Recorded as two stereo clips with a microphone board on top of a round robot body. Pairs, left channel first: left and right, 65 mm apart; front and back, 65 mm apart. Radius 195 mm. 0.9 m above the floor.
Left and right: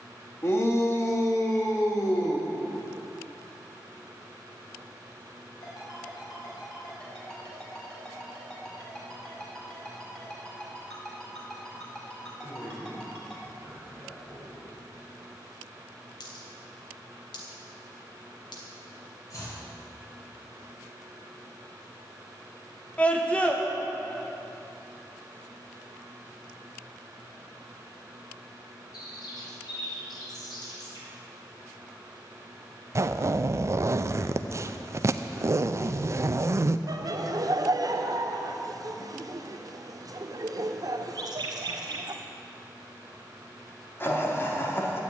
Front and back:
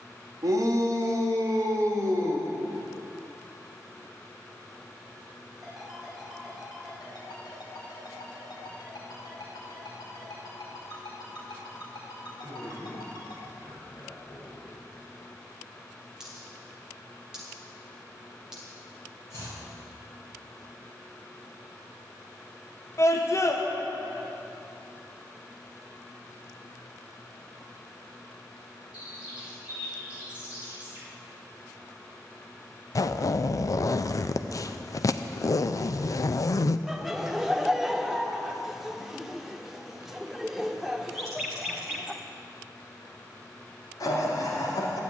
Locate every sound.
0.4 s a shout: 145° left, 1.6 m; by 2.5 s 135° left, 3 m
5.6 s a ringtone: 95° left, 5.5 m
7.0 s a ringtone: 15° left, 5.5 m
12.4 s a man speaking: 60° left, 4.5 m
16.2 s a dropped coin: 100° left, 0.6 m
19.3 s chopping: 50° left, 5.5 m
23.0 s a scream: 25° left, 1.2 m
28.9 s a bird: 110° left, 4 m
33.0 s a zipper: 40° right, 0.5 m
36.9 s laughter: 95° right, 1.6 m
41.1 s a bird: 95° right, 1.5 m
44.0 s laughter: 35° left, 3 m